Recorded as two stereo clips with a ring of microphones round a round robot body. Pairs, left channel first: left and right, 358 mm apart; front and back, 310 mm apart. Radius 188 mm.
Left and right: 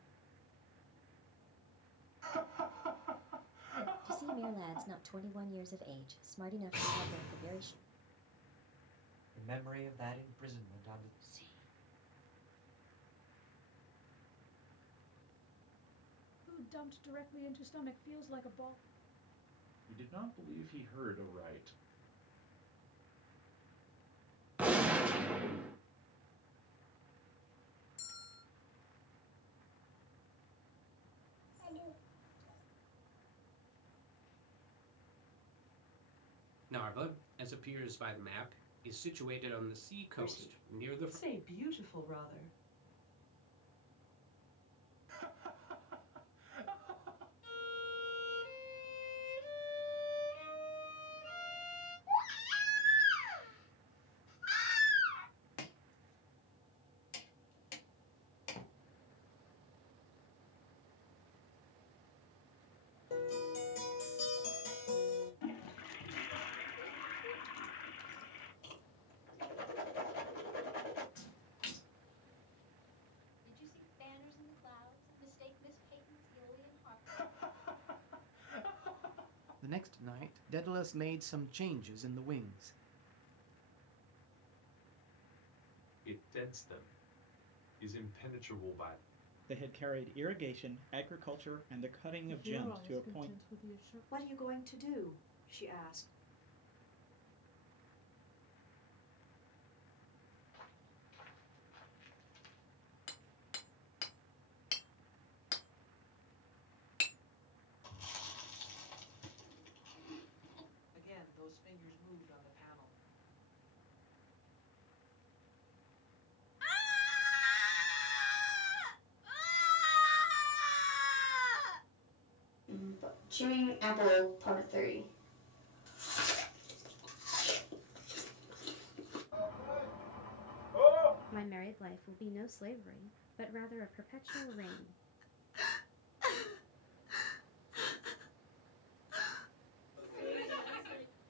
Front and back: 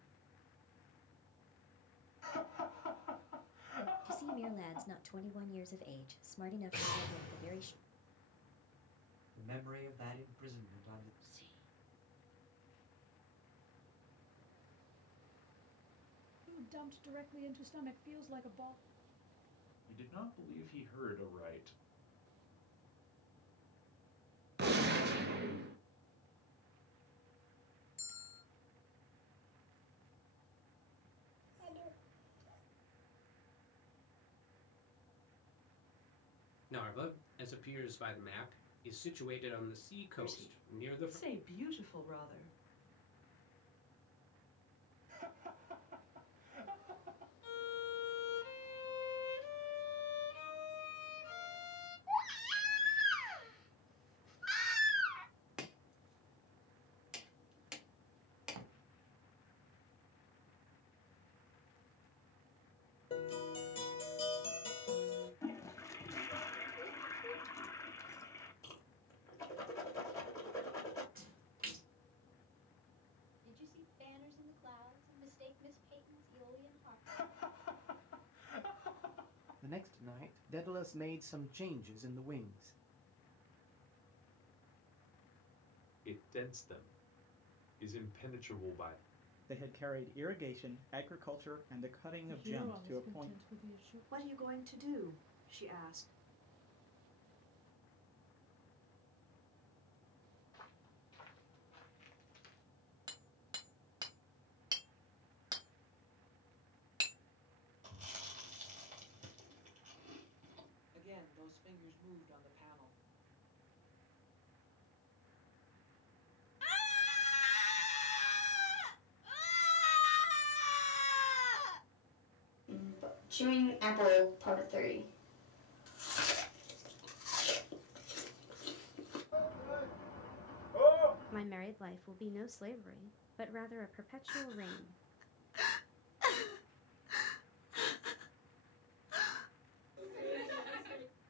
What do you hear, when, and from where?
2.2 s laughter: 40° right, 2.5 m
4.0 s a woman speaking: 25° right, 0.6 m
6.7 s an explosion: 60° left, 3 m
9.3 s a man speaking: 160° right, 1.7 m
11.2 s whispering: 130° right, 1.3 m
16.5 s a woman speaking: 130° left, 1.1 m
19.9 s a man speaking: 15° right, 1.4 m
24.6 s a gunshot: 175° right, 0.9 m
28.0 s a bell: 65° left, 4 m
31.4 s a child speaking: 110° left, 2.5 m
36.7 s a man speaking: 45° right, 1.0 m
40.2 s a woman speaking: 40° left, 2 m
45.1 s laughter: 125° right, 1.0 m
47.4 s a violin: 20° left, 1.6 m
52.1 s a baby crying: 90° left, 2 m
55.6 s chopping: 90° left, 1.8 m
58.5 s a drawer: 160° left, 0.9 m
63.1 s a guitar: 70° left, 3.5 m
65.4 s a toilet flushing: 80° left, 0.8 m
68.6 s a whoosh: 80° left, 3.5 m
71.2 s a splash: 115° left, 2.0 m
73.4 s a woman speaking: 110° left, 3 m
77.1 s laughter: 40° left, 1.4 m
79.6 s a man speaking: 100° right, 0.6 m
86.0 s a man speaking: 65° left, 2 m
89.5 s a man speaking: 115° right, 0.7 m
92.3 s a woman speaking: 155° left, 0.8 m
94.1 s a woman speaking: 150° left, 1.7 m
100.5 s footsteps: 80° left, 4 m; by 102.7 s 55° left, 1.3 m
103.1 s hammering: 100° left, 1.6 m
107.8 s chewing: 115° left, 2.5 m
110.9 s a woman speaking: 110° left, 2 m
116.6 s a scream: 55° left, 0.8 m
122.7 s chewing: 35° left, 1.6 m
129.3 s a shout: 65° left, 2.5 m
131.3 s a woman speaking: 90° left, 0.5 m
134.3 s crying: 35° left, 0.6 m
140.0 s laughter: 125° left, 2.5 m